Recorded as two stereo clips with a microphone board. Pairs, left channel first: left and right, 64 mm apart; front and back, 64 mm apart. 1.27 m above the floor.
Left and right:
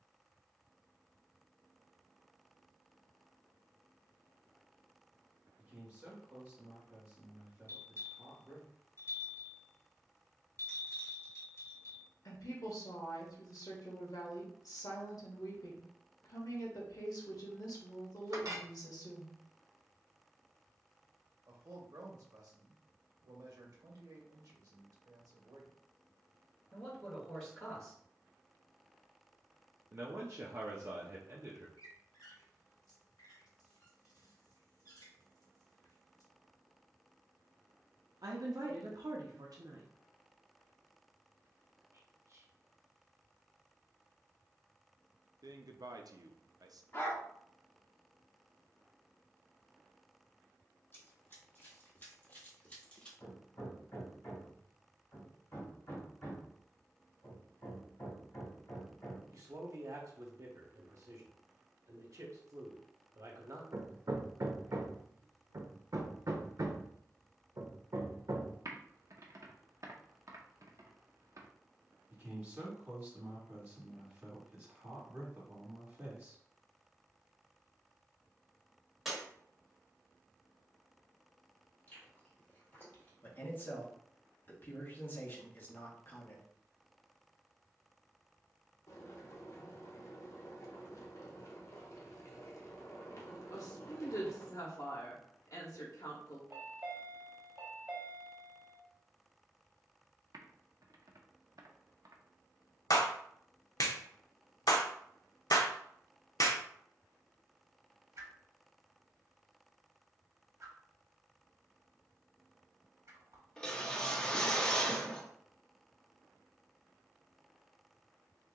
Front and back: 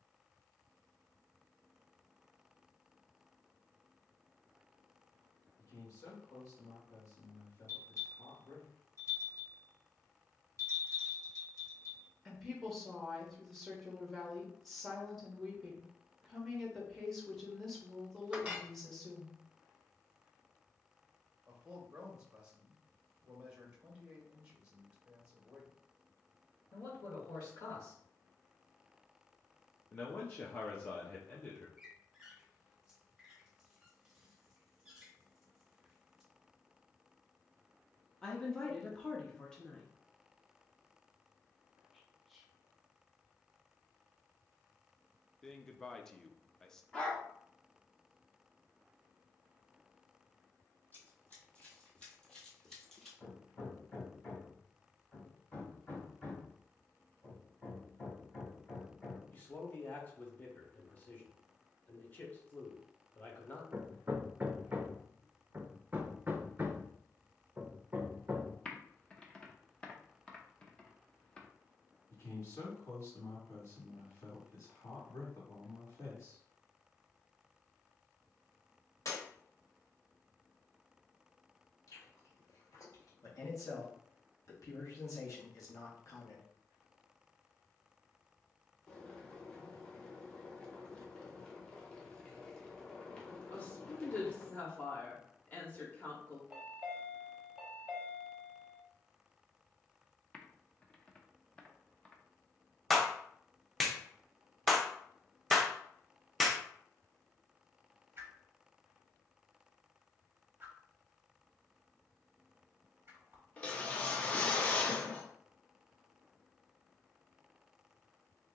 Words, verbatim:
I came so close to my person when I felt this hot breath. And people saw I through the circular valley, silent and weeping, coming at the pace which in this world the litanies assume. A full-grown specimen will measure twenty-eight inches in expansive weight. And what would a horse cost? Now when Scheherazade had ended her I have invited a party for tonight. Bidding goodbye to you, I say. He swung the axe with vigor and precision, and the chips flew, but I could not. He came so close to my person that I felt his hot breath upon my face. But in itself, the pure sensation is not cognitive. A splendid sapphire, answered Count Gul.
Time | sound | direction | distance
5.6 | a man speaking | 35° right | 1.5 m
7.7 | a bell | 45° left | 2.0 m
12.2 | a woman speaking | 90° left | 1.0 m
18.3 | a clink | 110° right | 0.6 m
21.5 | a man speaking | 105° right | 0.9 m
26.7 | a man speaking | 15° left | 1.7 m
29.9 | a man speaking | 55° right | 0.6 m
31.8 | a squeak | 100° left | 1.3 m
38.2 | a woman speaking | 75° right | 0.6 m
41.9 | whispering | 90° right | 0.7 m
45.4 | a man speaking | 80° right | 0.5 m
46.9 | a dog barking | 65° left | 0.9 m
50.9 | running footsteps | 50° left | 1.9 m
53.2 | hammering | 50° left | 1.7 m
59.3 | a man speaking | 60° right | 1.1 m
63.7 | hammering | 120° right | 0.5 m
68.7 | typing on a keyboard | 70° right | 0.6 m
72.1 | a man speaking | 35° right | 1.8 m
79.0 | breaking glass | 5° right | 1.9 m
81.9 | chewing | 30° left | 1.9 m
83.2 | a man speaking | 30° left | 1.4 m
88.9 | boiling | 70° left | 0.8 m
93.5 | a woman speaking | 60° left | 1.3 m
96.5 | a chime | 120° right | 1.1 m
100.3 | typing on a keyboard | 70° right | 0.5 m
102.9 | a clap | 90° left | 0.6 m
108.2 | a whoosh | 125° right | 0.8 m
113.6 | a whoosh | 30° left | 0.6 m